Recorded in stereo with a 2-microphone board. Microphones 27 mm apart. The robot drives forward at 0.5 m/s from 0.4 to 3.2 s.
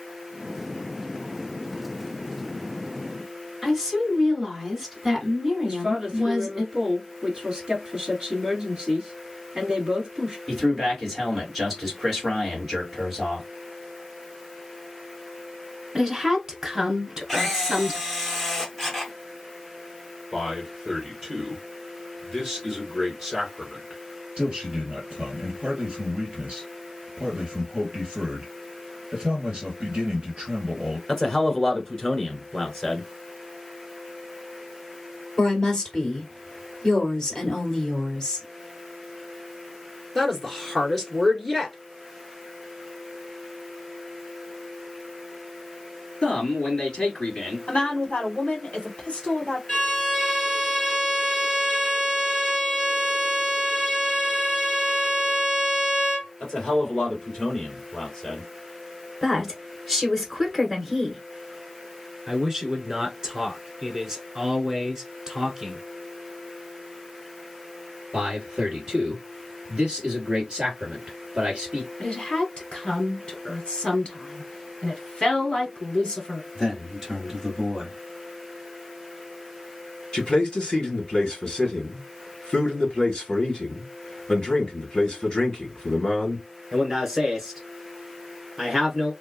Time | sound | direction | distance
3.6 | a woman speaking | 5° right (ahead or behind) | 1.8 m
5.6 | a woman speaking | 25° right (ahead or behind) | 1.9 m
10.5 | a man speaking | centre (ahead or behind) | 2.0 m
15.9 | a woman speaking | 15° right (ahead or behind) | 1.1 m
17.3 | a camera shutter | 10° left (ahead or behind) | 1.6 m
20.3 | a man speaking | centre (ahead or behind) | 1.6 m
24.4 | a man speaking | 30° right (ahead or behind) | 1.9 m
31.1 | a man speaking | 20° left (ahead or behind) | 1.1 m
35.4 | a woman speaking | 20° left (ahead or behind) | 3 m
40.1 | a woman speaking | 5° left (ahead or behind) | 1.3 m
46.2 | a man speaking | 35° left (ahead or behind) | 2 m
47.7 | a woman speaking | 45° left (ahead or behind) | 2 m
49.7 | a violin | 20° left (ahead or behind) | 3 m
56.4 | a man speaking | 25° left (ahead or behind) | 2.5 m
59.2 | a woman speaking | 5° left (ahead or behind) | 1.4 m
62.3 | a man speaking | 20° right (ahead or behind) | 1.1 m
68.1 | a man speaking | 30° right (ahead or behind) | 2 m
72.0 | a woman speaking | 35° left (ahead or behind) | 1.4 m
76.5 | a man speaking | 15° right (ahead or behind) | 1.9 m
80.1 | a man speaking | 35° left (ahead or behind) | 1.9 m
86.7 | a man speaking | centre (ahead or behind) | 1.3 m